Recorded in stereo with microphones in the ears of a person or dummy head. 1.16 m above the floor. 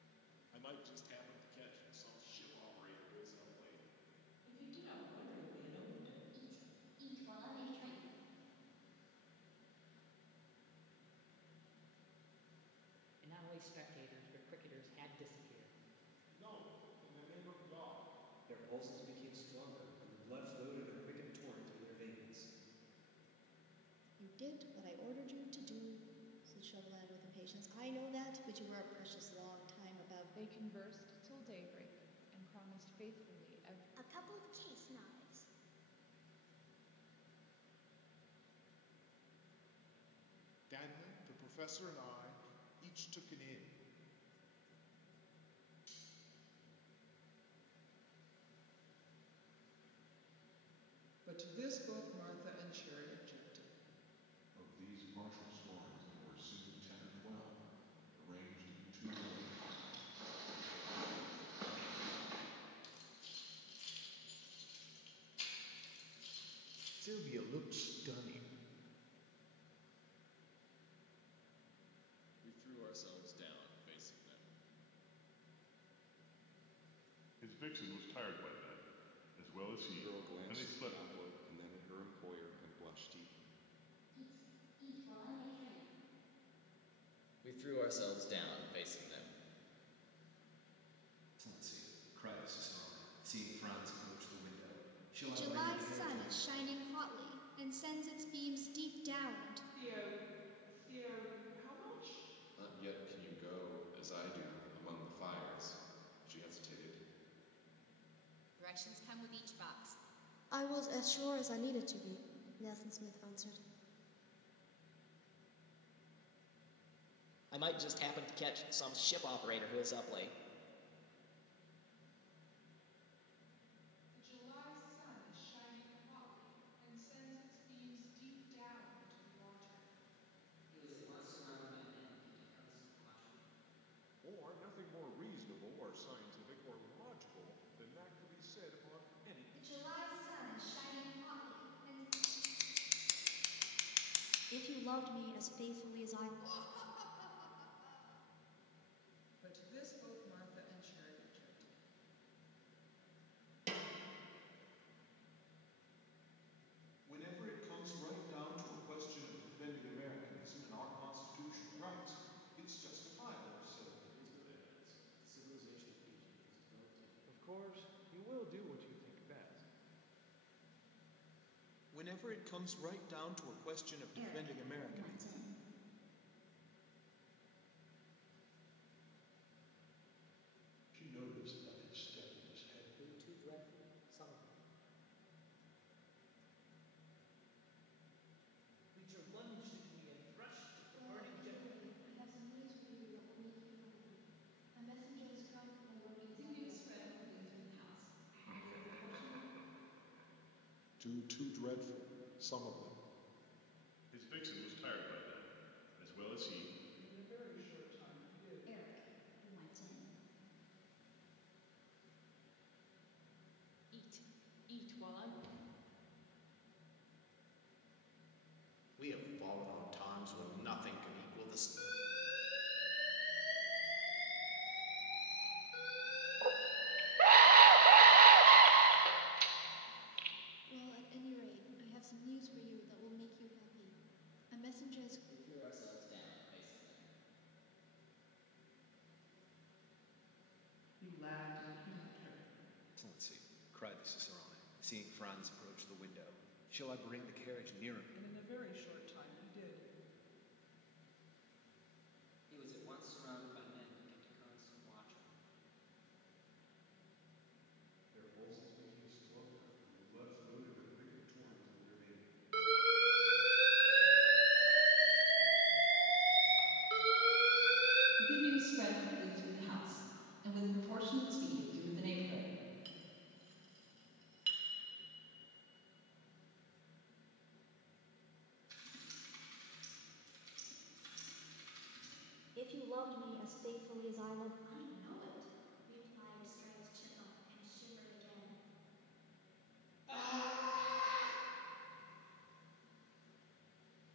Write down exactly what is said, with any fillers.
I might just happen to catch some ship operator whizzing away. Eat while I make drinks. And not only spectators, but cricketers had disappeared. No, in the name of God. Their pulses became stronger, and the blood flowed in a quickened torrent through their veins. You did what I ordered you to do, said Chauvelin with impatience. I know that, but you were a precious long time about... They conversed till daybreak, and promised faithfully every... A couple of case knives. Daniel, the professor, and I each took an inn. But to this both Martha and Cherry objected. Of these partial stories there were soon ten or twelve, arranged in two ways. Sylvia looked stunning. We threw ourselves down, facing them. His vixen was tired by then, as well as he, and they slept. The envelope and then at her employer and blushed deeply. Eat, eat while I make drinks. We threw ourselves down, facing them. Let's see, cried Cicerone, seeing Franz approach the window. Shall the July sun is shining hotly, and sends its beams deep down. Theo, Theo, how much? Not yet can you go, as I do, among the fires. She hesitated. Directions come with each box. I was as sure as I needed to be, Nelson Smith answered. I might just happen to catch some ship operator who is up late. The July sun is shining hotly and sends its beams deep down into the water. He was at once surrounded by men keeping constant watch over him. Or nothing more reasonable or scientific or logical than that could be said upon any... The July sun is shining hotly and... If you loved me as faithfully as I... But to this both Martha and Cherry objected. Whenever it comes right down to a question of defending Americanism and our constitutional rights, it's justifiable, sir. There is no evidence that the civilization of Egypt was developed in... Of course, you will do what you think best. Whenever it comes right down to a question of defending Eric, Americanism... She noticed that his step was heavy. Being too dreadful, some of them. Preacher lunged at me and thrust at the burning gentleman. I have some news for you that will make you happy. A messenger has come from my lord. The news spread quickly through the house. Are they unfortunate? Too, too dreadful, some of them. His vixen was tired by then, as well as he. In a very short time he did. Eric, who went in. Eat, eat while I'm... We have fallen on times when nothing can equal this. Well, at any rate, I have some news for you that will make you happy. A messenger has... We threw ourselves down, facing them. You laughed and came at her. Excellency, cried the Cicerone, seeing Franz approach the window. Shall I bring the carriage nearer? And in a very short time he did. He was at once surrounded by men who kept a constant watch over him. Their pulses became stronger, and the blood flowed in a quickened torrent through their veins. The news spread quickly through the house, and with proportionate speed through the neighborhood. If you loved me as faithfully as I loved... I know it, replied a striped chipmunk and shivered again. Ah!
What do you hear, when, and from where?
0.5 s a man speaking: 50° left (ahead or behind), 0.6 m; by 3.8 s 65° left (ahead or behind), 2.5 m
4.5 s a woman speaking: 70° left (ahead or behind), 3.5 m
6.3 s a woman speaking: 55° right (ahead or behind), 2.5 m
13.2 s a man speaking: 35° right (ahead or behind), 0.7 m
16.3 s a man speaking: 35° right (ahead or behind), 2 m
18.5 s a man speaking: 50° right (ahead or behind), 2.5 m
24.2 s a woman speaking: 40° right (ahead or behind), 0.8 m
30.4 s a woman speaking: centre (ahead or behind), 0.9 m
34.0 s a woman speaking: 15° right (ahead or behind), 0.9 m
40.7 s a man speaking: 35° left (ahead or behind), 0.5 m
45.9 s cutlery clinking: 10° left (ahead or behind), 2.5 m
51.3 s a woman speaking: 50° right (ahead or behind), 1.2 m
54.5 s a man speaking: 40° right (ahead or behind), 1.9 m
59.0 s a zipper: 25° right (ahead or behind), 3.5 m
62.8 s keys jangling: 35° left (ahead or behind), 1.9 m
67.0 s a man speaking: 45° right (ahead or behind), 0.7 m
72.4 s a man speaking: 60° left (ahead or behind), 0.9 m
77.4 s a man speaking: 15° left (ahead or behind), 0.7 m
80.0 s a man speaking: 25° right (ahead or behind), 0.5 m
84.1 s a woman speaking: 80° left, 2.5 m
87.4 s a man speaking: 55° left (ahead or behind), 0.8 m
91.4 s a man speaking: 60° right (ahead or behind), 1.5 m
95.3 s a woman speaking: 25° right (ahead or behind), 0.6 m
99.8 s a woman speaking: 10° right (ahead or behind), 2.5 m
102.6 s a man speaking: 50° left (ahead or behind), 1.7 m
108.6 s a woman speaking: 65° right (ahead or behind), 0.7 m
110.5 s a woman speaking: 15° left (ahead or behind), 0.5 m
117.5 s a man speaking: 25° left (ahead or behind), 0.6 m
124.1 s a woman speaking: 40° left (ahead or behind), 3 m
130.7 s a man speaking: 35° left (ahead or behind), 3.5 m
134.2 s a man speaking: 20° right (ahead or behind), 0.7 m
139.5 s a woman speaking: 40° right (ahead or behind), 3.5 m
142.1 s scissors: 75° left (ahead or behind), 0.5 m
144.5 s a woman speaking: 55° left (ahead or behind), 0.9 m
146.4 s laughter: 40° left (ahead or behind), 0.7 m
149.4 s a woman speaking: 70° left (ahead or behind), 1.6 m
153.7 s a snare drum: 45° right (ahead or behind), 1.3 m
157.1 s a man speaking: 10° left (ahead or behind), 2.5 m
164.0 s a man speaking: 65° right (ahead or behind), 2 m
167.3 s a man speaking: 35° right (ahead or behind), 0.6 m
171.9 s a man speaking: 5° left (ahead or behind), 0.5 m
174.2 s a woman speaking: 65° right (ahead or behind), 0.7 m
180.9 s a man speaking: 5° left (ahead or behind), 3 m
183.0 s a man speaking: 20° left (ahead or behind), 0.7 m
188.9 s a man speaking: 45° right (ahead or behind), 0.9 m
190.9 s a woman speaking: 80° right, 2.5 m
196.3 s a woman speaking: 65° right (ahead or behind), 2.5 m
198.3 s laughter: 60° right (ahead or behind), 1.9 m
201.0 s a man speaking: 35° left (ahead or behind), 0.8 m
204.1 s a man speaking: 70° left (ahead or behind), 1.4 m
206.9 s a woman speaking: 15° left (ahead or behind), 4 m
208.7 s a woman speaking: 55° left (ahead or behind), 1.3 m
213.9 s a woman speaking: 75° left (ahead or behind), 1.2 m
215.4 s a cupboard door: 35° right (ahead or behind), 1.5 m
219.0 s a man speaking: 65° left (ahead or behind), 1.2 m
221.8 s an alarm: 60° left (ahead or behind), 2.5 m
226.4 s a scream: 40° right (ahead or behind), 0.5 m
230.7 s a woman speaking: 35° left (ahead or behind), 0.6 m
235.3 s a man speaking: 45° left (ahead or behind), 1.2 m
241.0 s a woman speaking: 75° left (ahead or behind), 1.4 m
243.0 s a man speaking: 10° left (ahead or behind), 0.7 m
248.2 s a woman speaking: 75° left (ahead or behind), 1.0 m
252.5 s a man speaking: 5° left (ahead or behind), 2 m
258.1 s a man speaking: 70° right (ahead or behind), 1.9 m
262.5 s an alarm: 55° right (ahead or behind), 1.5 m
268.2 s a woman speaking: 50° right (ahead or behind), 1.8 m
272.9 s a clink: 45° right (ahead or behind), 1.4 m
278.7 s typing on a keyboard: 25° right (ahead or behind), 3 m
282.6 s a woman speaking: 25° right (ahead or behind), 0.5 m
284.6 s a woman speaking: 65° right (ahead or behind), 2.5 m
290.1 s a scream: 30° left (ahead or behind), 2.5 m